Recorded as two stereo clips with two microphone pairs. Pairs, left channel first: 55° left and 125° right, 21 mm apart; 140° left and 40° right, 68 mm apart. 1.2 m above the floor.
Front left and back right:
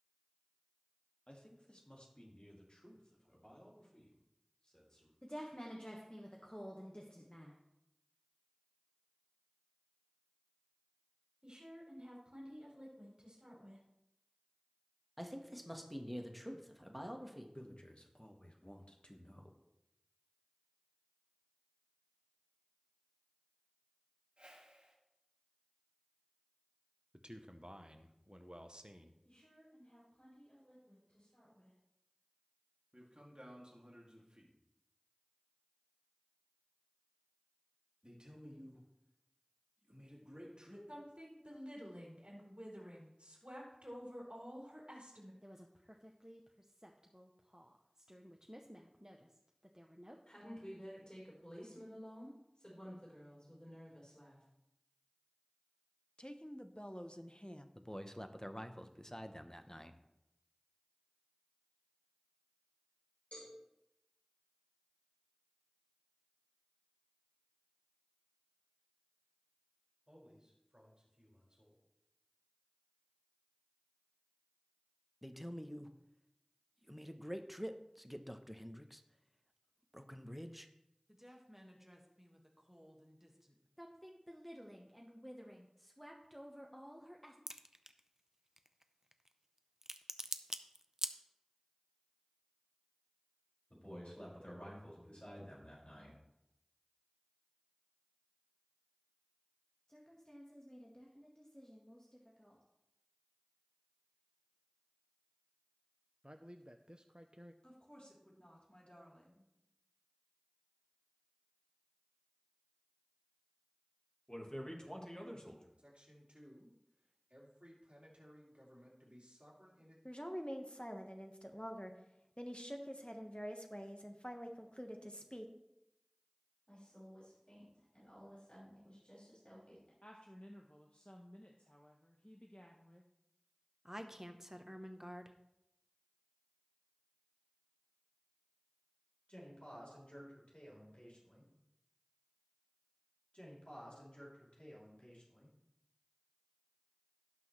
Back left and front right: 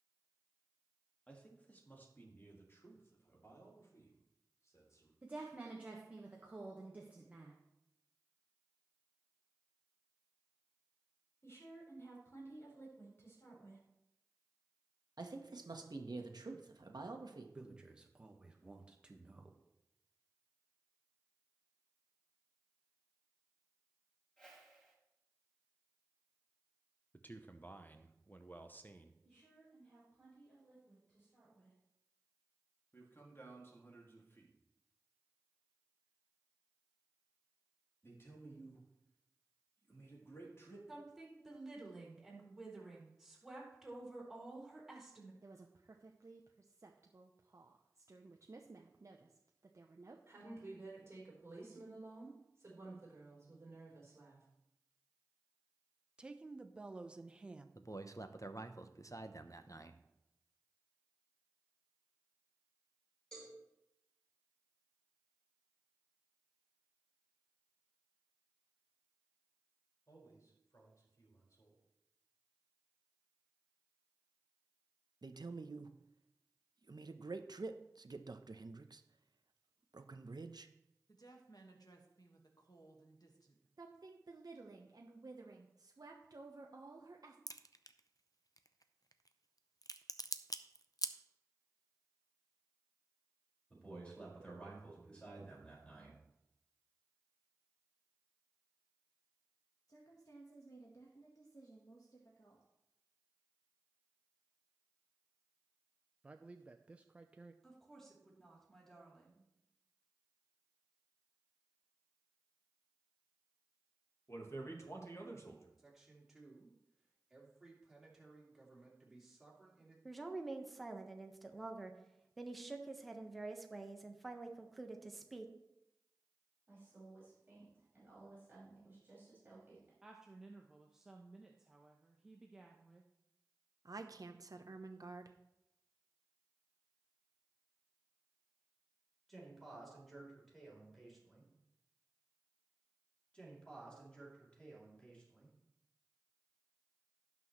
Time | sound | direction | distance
1.3 | a man speaking | 70° left | 1.8 m
5.2 | a woman speaking | 25° left | 1.3 m
11.4 | a woman speaking | 170° right | 4.5 m
15.2 | a man speaking | 40° right | 1.3 m
17.6 | a man speaking | 35° left | 1.3 m
24.4 | a whoosh | 145° right | 5 m
27.1 | a man speaking | 160° right | 0.7 m
29.2 | a woman speaking | 40° left | 6 m
32.9 | a man speaking | 165° right | 2.5 m
38.0 | a man speaking | 170° right | 3 m
40.9 | a woman speaking | 130° right | 4 m
45.4 | a woman speaking | 75° right | 0.7 m
50.3 | a woman speaking | 10° left | 4 m
56.2 | a woman speaking | 35° left | 0.7 m
57.8 | a man speaking | 105° left | 0.7 m
63.3 | a cowbell | 55° left | 5 m
70.1 | a man speaking | straight behind | 5 m
75.2 | a man speaking | 45° right | 0.7 m
81.1 | a woman speaking | 155° left | 1.6 m
83.8 | a woman speaking | 30° right | 1.0 m
87.5 | a crack | 165° left | 0.5 m
93.7 | a man speaking | 65° left | 5 m
99.9 | a woman speaking | 110° left | 1.4 m
106.2 | a man speaking | 105° right | 0.5 m
107.6 | a woman speaking | 55° left | 3 m
114.3 | a man speaking | 95° left | 1.8 m
115.8 | a man speaking | 125° right | 3 m
120.0 | a woman speaking | 50° left | 1.1 m
126.7 | a woman speaking | 20° left | 6 m
130.0 | a woman speaking | 40° left | 0.8 m
133.8 | a woman speaking | 60° right | 0.8 m
139.3 | a man speaking | 50° left | 3.5 m
143.3 | a man speaking | 65° left | 3 m